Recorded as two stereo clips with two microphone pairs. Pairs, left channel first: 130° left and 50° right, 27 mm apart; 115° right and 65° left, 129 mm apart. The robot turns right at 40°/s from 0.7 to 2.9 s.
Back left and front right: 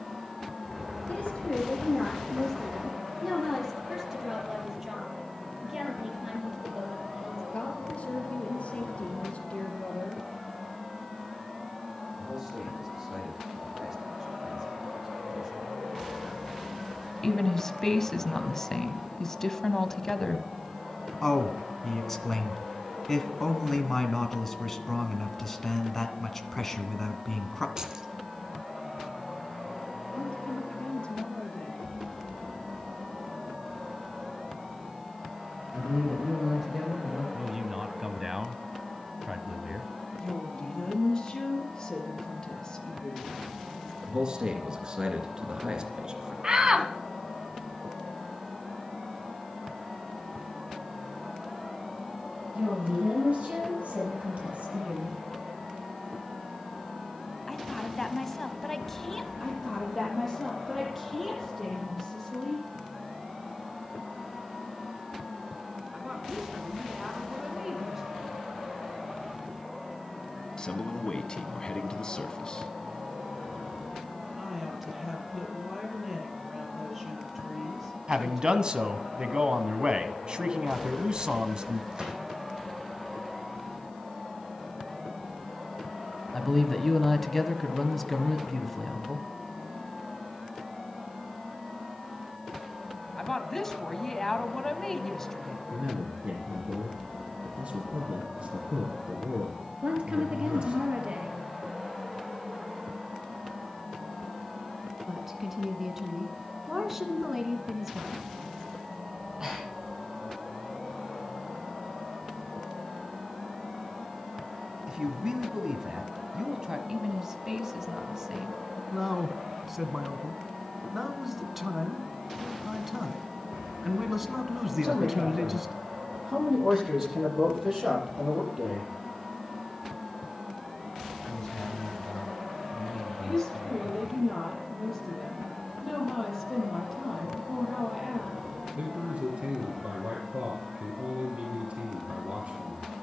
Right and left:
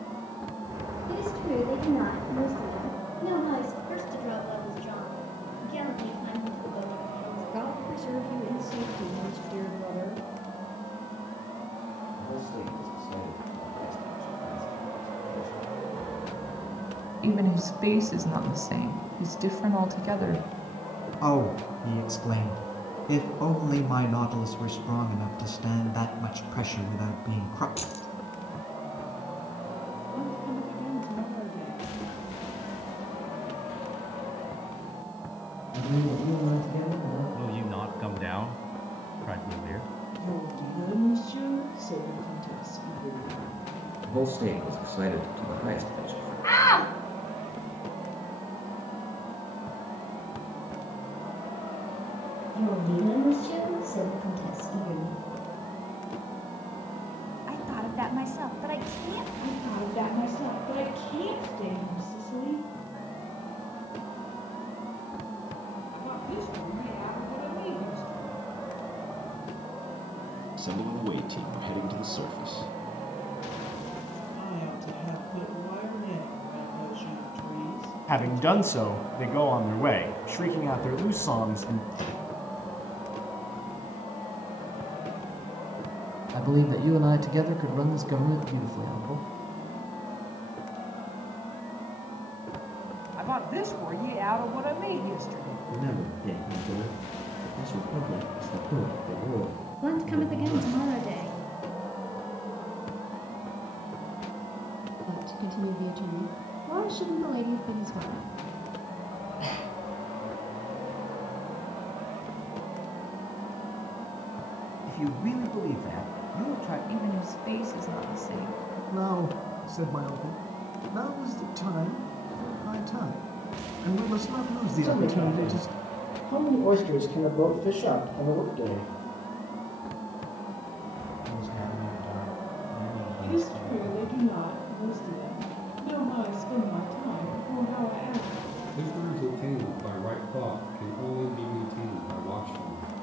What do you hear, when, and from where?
1.1 s a woman speaking: 145° left, 7.5 m; by 3.8 s 145° right, 7.5 m
3.9 s a woman speaking: 130° right, 5 m
7.5 s a woman speaking: 155° left, 4 m
12.2 s a man speaking: 125° right, 8 m
17.2 s a woman speaking: 80° left, 1.1 m
21.2 s a man speaking: 160° right, 2.5 m
27.8 s keys jangling: 110° right, 1.3 m
30.1 s a woman speaking: 170° left, 4 m
35.7 s a man speaking: 145° right, 9 m
37.3 s a man speaking: 10° right, 1.0 m
40.2 s a woman speaking: 175° right, 4.5 m
44.0 s a man speaking: 5° right, 2.5 m
46.4 s a shout: 65° right, 1.9 m
52.5 s a woman speaking: 75° right, 6 m
57.5 s a woman speaking: 70° left, 1.1 m
59.4 s a woman speaking: 145° right, 7 m
65.9 s a woman speaking: 125° right, 1.9 m
70.6 s a man speaking: 85° left, 1.2 m
74.3 s a woman speaking: 135° right, 5 m
78.1 s a man speaking: 55° right, 1.3 m
81.9 s a gunshot: 110° right, 6 m
86.3 s a man speaking: 45° left, 1.5 m
93.2 s a woman speaking: 80° left, 1.1 m
95.7 s a man speaking: 30° right, 3 m
99.8 s a woman speaking: 20° right, 3.5 m
105.1 s a woman speaking: 20° left, 1.7 m
109.2 s breathing: 115° right, 7 m
114.9 s a man speaking: 60° right, 1.6 m
116.9 s a woman speaking: 85° right, 1.5 m
118.9 s a man speaking: 20° left, 1.6 m
124.7 s a man speaking: 125° right, 7.5 m
131.3 s a man speaking: 165° right, 6 m
133.2 s a woman speaking: 140° right, 6 m
138.8 s a man speaking: 35° right, 3 m